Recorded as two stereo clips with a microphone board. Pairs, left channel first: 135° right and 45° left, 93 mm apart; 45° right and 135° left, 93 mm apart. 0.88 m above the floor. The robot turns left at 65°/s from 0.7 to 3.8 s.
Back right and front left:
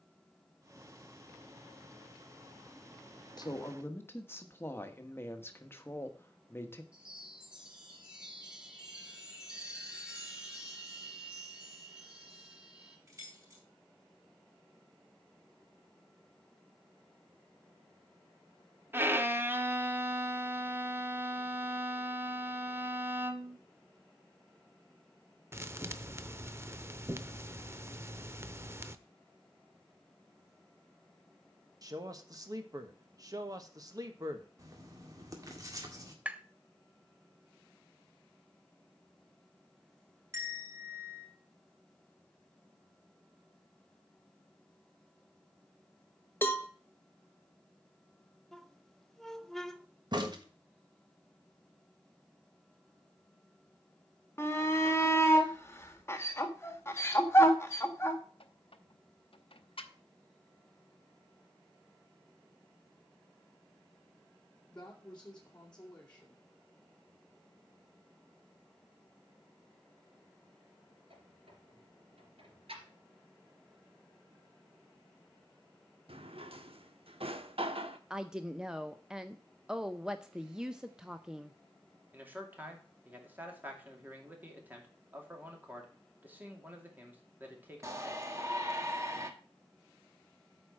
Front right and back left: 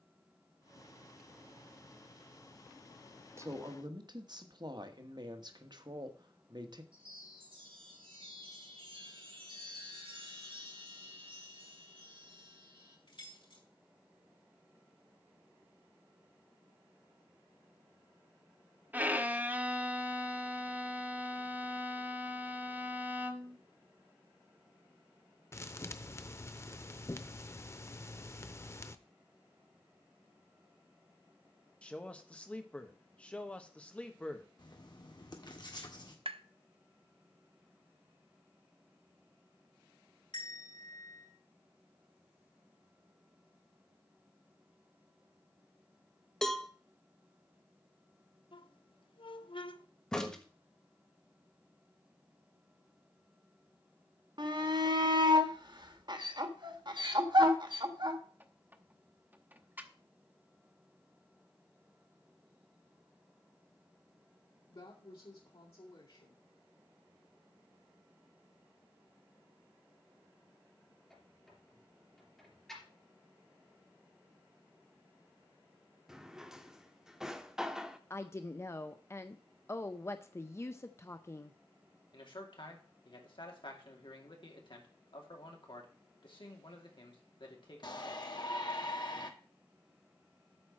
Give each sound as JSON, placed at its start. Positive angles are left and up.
{"t": 3.4, "sound": "a woman speaking", "azimuth_deg": -170, "distance_m": 1.2}
{"t": 6.9, "sound": "a chime", "azimuth_deg": 125, "distance_m": 4.0}
{"t": 13.1, "sound": "keys jangling", "azimuth_deg": -15, "distance_m": 4.5}
{"t": 18.9, "sound": "a violin", "azimuth_deg": 85, "distance_m": 0.8}
{"t": 25.5, "sound": "a thud", "azimuth_deg": 0, "distance_m": 0.6}
{"t": 31.8, "sound": "a man speaking", "azimuth_deg": 25, "distance_m": 1.2}
{"t": 34.6, "sound": "writing", "azimuth_deg": -5, "distance_m": 1.7}
{"t": 36.2, "sound": "tapping", "azimuth_deg": 120, "distance_m": 0.5}
{"t": 40.3, "sound": "a bell", "azimuth_deg": -10, "distance_m": 5.0}
{"t": 46.4, "sound": "a cowbell", "azimuth_deg": -120, "distance_m": 0.9}
{"t": 48.5, "sound": "a squeak", "azimuth_deg": -50, "distance_m": 0.6}
{"t": 50.1, "sound": "a crack", "azimuth_deg": 35, "distance_m": 1.3}
{"t": 54.4, "sound": "a shout", "azimuth_deg": 165, "distance_m": 1.6}
{"t": 58.4, "sound": "a squeak", "azimuth_deg": -155, "distance_m": 0.8}
{"t": 64.7, "sound": "a woman speaking", "azimuth_deg": -55, "distance_m": 2.5}
{"t": 71.1, "sound": "a squeak", "azimuth_deg": 40, "distance_m": 3.0}
{"t": 76.1, "sound": "a drawer", "azimuth_deg": 50, "distance_m": 0.8}
{"t": 78.1, "sound": "a woman speaking", "azimuth_deg": -30, "distance_m": 0.5}
{"t": 82.1, "sound": "a man speaking", "azimuth_deg": -25, "distance_m": 2.5}
{"t": 87.8, "sound": "a shout", "azimuth_deg": -10, "distance_m": 1.7}